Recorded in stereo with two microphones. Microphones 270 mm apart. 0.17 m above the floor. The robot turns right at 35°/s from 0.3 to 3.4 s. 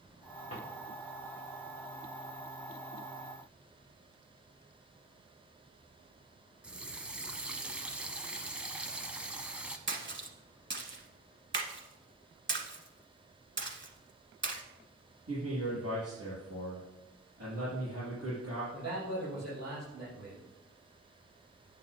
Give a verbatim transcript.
Give me your advice, therefore, and let me have a good guide. Bad weather was at last met with.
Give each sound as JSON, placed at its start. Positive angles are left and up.
{"t": 0.5, "sound": "a drawer", "side_deg": 25, "distance_m": 4.0}
{"t": 6.6, "sound": "a running tap", "side_deg": -5, "distance_m": 0.8}
{"t": 9.9, "sound": "a splash", "side_deg": -45, "distance_m": 1.0}
{"t": 15.3, "sound": "a man speaking", "side_deg": -65, "distance_m": 3.5}
{"t": 18.7, "sound": "a man speaking", "side_deg": -75, "distance_m": 4.5}